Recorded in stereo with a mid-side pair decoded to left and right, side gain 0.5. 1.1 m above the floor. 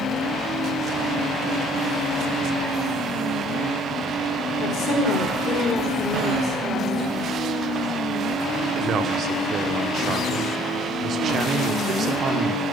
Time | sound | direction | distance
4.6 | a woman speaking | 50° left | 4.5 m
8.8 | a man speaking | 50° right | 2.5 m